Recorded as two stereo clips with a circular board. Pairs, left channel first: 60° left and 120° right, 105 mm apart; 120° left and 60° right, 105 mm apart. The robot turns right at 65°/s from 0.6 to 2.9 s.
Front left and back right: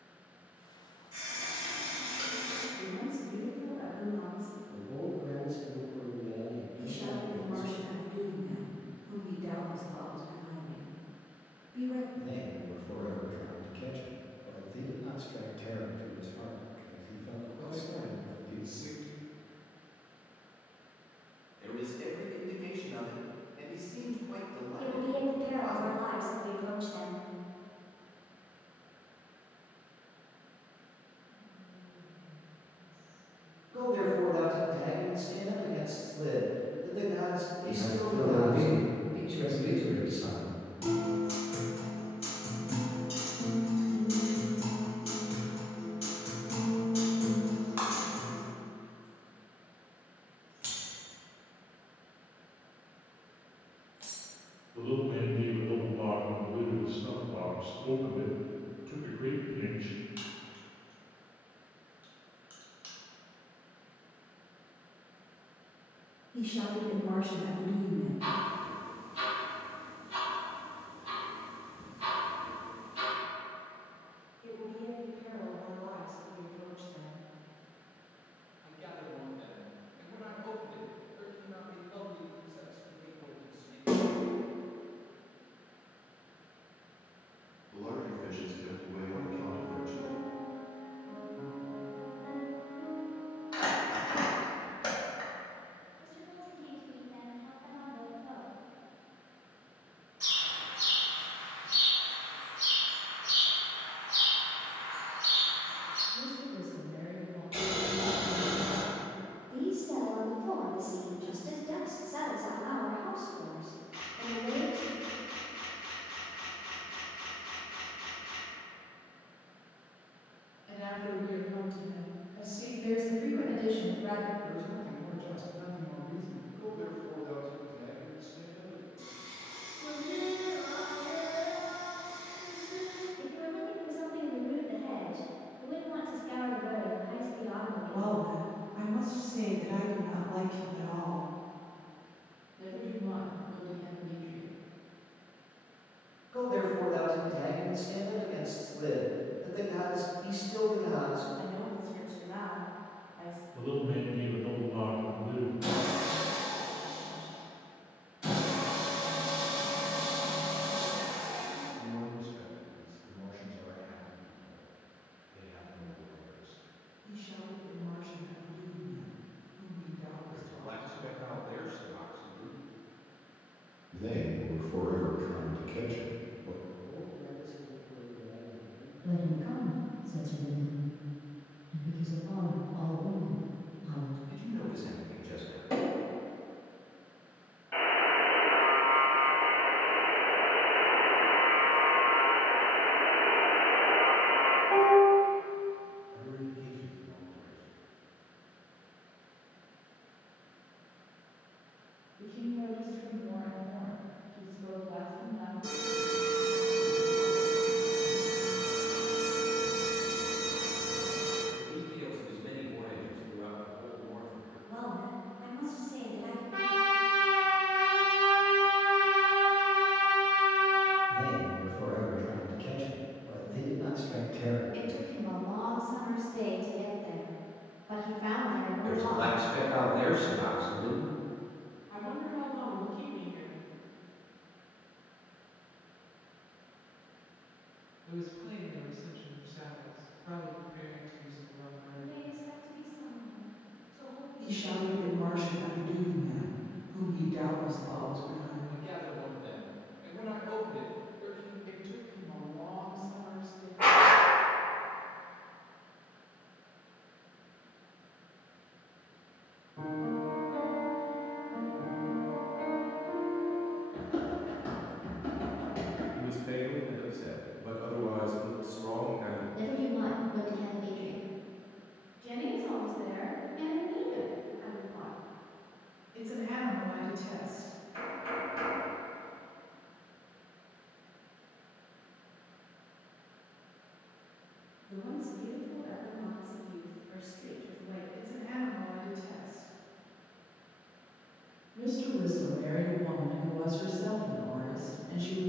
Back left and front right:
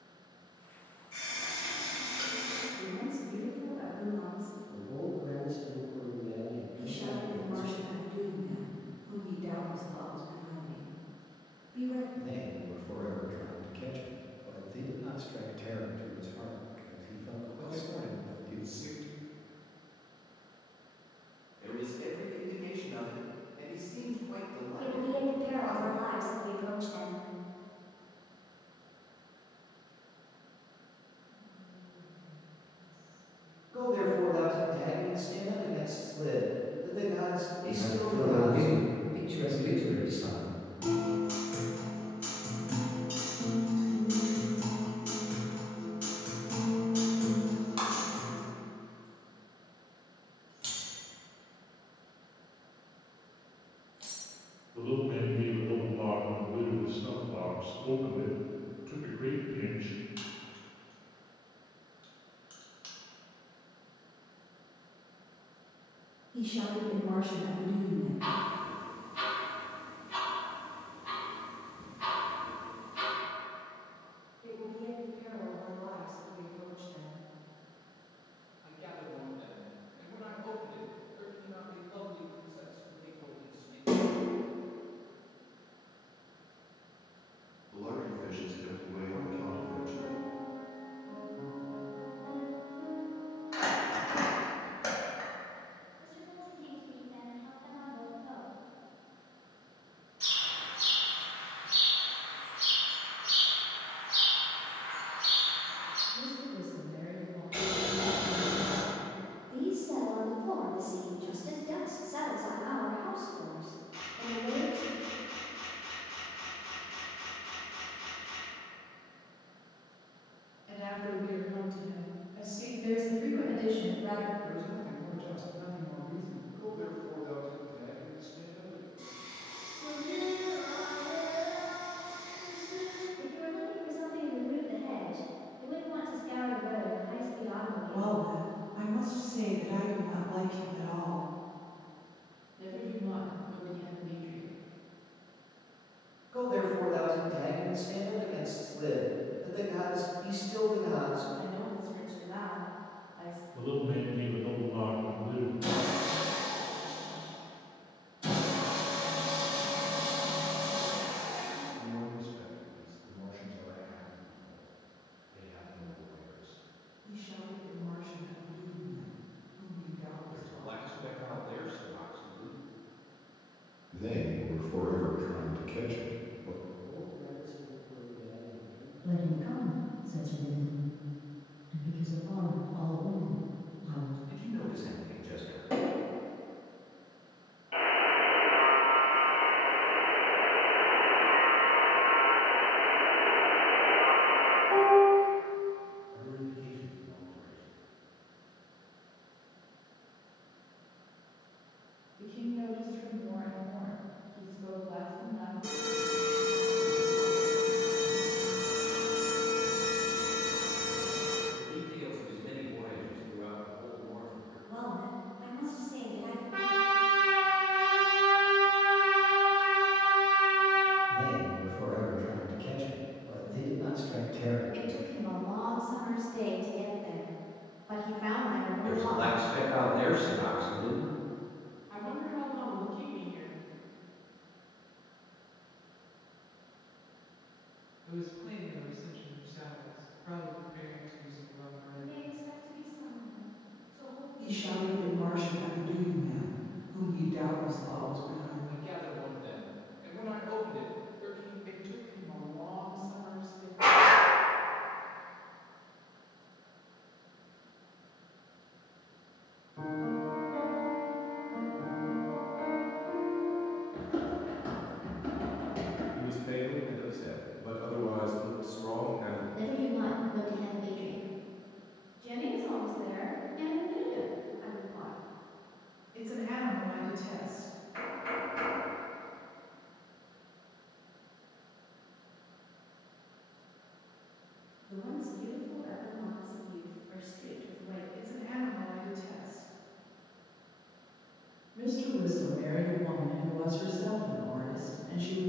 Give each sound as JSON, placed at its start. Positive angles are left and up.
{"t": 1.1, "sound": "a running tap", "azimuth_deg": -165, "distance_m": 1.9}
{"t": 2.8, "sound": "a woman speaking", "azimuth_deg": 10, "distance_m": 1.0}
{"t": 4.7, "sound": "a man speaking", "azimuth_deg": -30, "distance_m": 1.6}
{"t": 6.8, "sound": "a woman speaking", "azimuth_deg": -60, "distance_m": 1.0}
{"t": 12.2, "sound": "a man speaking", "azimuth_deg": 35, "distance_m": 0.6}
{"t": 17.6, "sound": "a man speaking", "azimuth_deg": -80, "distance_m": 0.5}
{"t": 21.6, "sound": "a man speaking", "azimuth_deg": 140, "distance_m": 0.7}
{"t": 24.8, "sound": "a woman speaking", "azimuth_deg": -105, "distance_m": 0.7}
{"t": 31.3, "sound": "whispering", "azimuth_deg": 10, "distance_m": 1.0}
{"t": 33.7, "sound": "a man speaking", "azimuth_deg": -115, "distance_m": 0.5}
{"t": 37.6, "sound": "a man speaking", "azimuth_deg": -40, "distance_m": 1.5}
{"t": 40.8, "sound": "a guitar", "azimuth_deg": 45, "distance_m": 1.0}
{"t": 47.8, "sound": "breaking glass", "azimuth_deg": -50, "distance_m": 0.5}
{"t": 54.7, "sound": "a man speaking", "azimuth_deg": -125, "distance_m": 0.9}
{"t": 60.2, "sound": "a crack", "azimuth_deg": -95, "distance_m": 0.6}
{"t": 66.3, "sound": "a woman speaking", "azimuth_deg": -15, "distance_m": 0.9}
{"t": 68.2, "sound": "ticking", "azimuth_deg": -135, "distance_m": 0.9}
{"t": 74.4, "sound": "a woman speaking", "azimuth_deg": 55, "distance_m": 0.8}
{"t": 78.6, "sound": "a man speaking", "azimuth_deg": 155, "distance_m": 0.5}
{"t": 83.9, "sound": "a snare drum", "azimuth_deg": -45, "distance_m": 0.9}
{"t": 87.7, "sound": "a man speaking", "azimuth_deg": 5, "distance_m": 1.7}
{"t": 89.1, "sound": "a piano", "azimuth_deg": -25, "distance_m": 0.6}
{"t": 93.5, "sound": "crumpling", "azimuth_deg": 75, "distance_m": 0.5}
{"t": 96.0, "sound": "a woman speaking", "azimuth_deg": -60, "distance_m": 2.0}
{"t": 100.2, "sound": "a bird", "azimuth_deg": -55, "distance_m": 1.9}
{"t": 106.1, "sound": "a woman speaking", "azimuth_deg": -55, "distance_m": 1.7}
{"t": 107.5, "sound": "boiling", "azimuth_deg": -135, "distance_m": 0.8}
{"t": 109.5, "sound": "a woman speaking", "azimuth_deg": -55, "distance_m": 1.4}
{"t": 113.9, "sound": "a camera shutter", "azimuth_deg": -45, "distance_m": 1.3}
{"t": 120.7, "sound": "a woman speaking", "azimuth_deg": 85, "distance_m": 1.0}
{"t": 122.8, "sound": "a woman speaking", "azimuth_deg": -15, "distance_m": 1.5}
{"t": 124.4, "sound": "a man speaking", "azimuth_deg": -60, "distance_m": 1.1}
{"t": 126.5, "sound": "a man speaking", "azimuth_deg": 75, "distance_m": 0.6}
{"t": 129.0, "sound": "singing", "azimuth_deg": 15, "distance_m": 0.6}
{"t": 133.2, "sound": "a woman speaking", "azimuth_deg": -10, "distance_m": 1.2}
{"t": 137.9, "sound": "a woman speaking", "azimuth_deg": -40, "distance_m": 0.7}
{"t": 142.6, "sound": "a woman speaking", "azimuth_deg": -45, "distance_m": 1.1}
{"t": 146.3, "sound": "a man speaking", "azimuth_deg": 5, "distance_m": 1.6}
{"t": 151.4, "sound": "a woman speaking", "azimuth_deg": -10, "distance_m": 1.0}
{"t": 153.5, "sound": "a man speaking", "azimuth_deg": -55, "distance_m": 0.8}
{"t": 155.6, "sound": "sawing", "azimuth_deg": -40, "distance_m": 1.8}
{"t": 161.8, "sound": "a man speaking", "azimuth_deg": -50, "distance_m": 0.7}
{"t": 167.0, "sound": "a woman speaking", "azimuth_deg": 30, "distance_m": 1.0}
{"t": 170.3, "sound": "a man speaking", "azimuth_deg": -60, "distance_m": 0.6}
{"t": 173.9, "sound": "a man speaking", "azimuth_deg": -140, "distance_m": 0.9}
{"t": 176.6, "sound": "a man speaking", "azimuth_deg": 10, "distance_m": 1.2}
{"t": 179.0, "sound": "a woman speaking", "azimuth_deg": -60, "distance_m": 1.9}
{"t": 184.3, "sound": "a man speaking", "azimuth_deg": -110, "distance_m": 1.1}
{"t": 185.7, "sound": "hammering", "azimuth_deg": 5, "distance_m": 1.1}
{"t": 187.7, "sound": "a buzzer", "azimuth_deg": 125, "distance_m": 0.6}
{"t": 194.7, "sound": "a piano", "azimuth_deg": -45, "distance_m": 0.5}
{"t": 196.1, "sound": "a man speaking", "azimuth_deg": -45, "distance_m": 1.5}
{"t": 202.2, "sound": "a woman speaking", "azimuth_deg": -130, "distance_m": 1.0}
{"t": 205.6, "sound": "an alarm", "azimuth_deg": 25, "distance_m": 1.5}
{"t": 211.5, "sound": "a man speaking", "azimuth_deg": -40, "distance_m": 1.3}
{"t": 214.7, "sound": "a woman speaking", "azimuth_deg": -55, "distance_m": 1.9}
{"t": 216.5, "sound": "a trumpet", "azimuth_deg": -85, "distance_m": 0.9}
{"t": 221.1, "sound": "a man speaking", "azimuth_deg": -15, "distance_m": 1.3}
{"t": 224.7, "sound": "a woman speaking", "azimuth_deg": -130, "distance_m": 1.2}
{"t": 228.8, "sound": "a man speaking", "azimuth_deg": -50, "distance_m": 1.8}
{"t": 231.9, "sound": "a woman speaking", "azimuth_deg": 30, "distance_m": 1.3}
{"t": 238.0, "sound": "a woman speaking", "azimuth_deg": -60, "distance_m": 1.8}
{"t": 241.9, "sound": "a woman speaking", "azimuth_deg": -60, "distance_m": 1.9}
{"t": 244.4, "sound": "a woman speaking", "azimuth_deg": -85, "distance_m": 1.0}
{"t": 248.7, "sound": "a man speaking", "azimuth_deg": -40, "distance_m": 1.2}
{"t": 251.7, "sound": "a woman speaking", "azimuth_deg": 25, "distance_m": 0.7}
{"t": 253.8, "sound": "a dog barking", "azimuth_deg": -15, "distance_m": 1.3}
{"t": 259.8, "sound": "a piano", "azimuth_deg": -105, "distance_m": 1.4}
{"t": 263.9, "sound": "running footsteps", "azimuth_deg": 5, "distance_m": 1.2}
{"t": 266.1, "sound": "a man speaking", "azimuth_deg": 175, "distance_m": 0.5}
{"t": 269.5, "sound": "a woman speaking", "azimuth_deg": 15, "distance_m": 0.6}
{"t": 272.2, "sound": "a woman speaking", "azimuth_deg": -15, "distance_m": 1.3}
{"t": 276.1, "sound": "a woman speaking", "azimuth_deg": -130, "distance_m": 0.8}
{"t": 277.9, "sound": "knocking", "azimuth_deg": -100, "distance_m": 1.2}
{"t": 284.9, "sound": "a woman speaking", "azimuth_deg": 45, "distance_m": 1.0}
{"t": 288.1, "sound": "a woman speaking", "azimuth_deg": -45, "distance_m": 1.1}
{"t": 291.7, "sound": "a woman speaking", "azimuth_deg": -65, "distance_m": 1.8}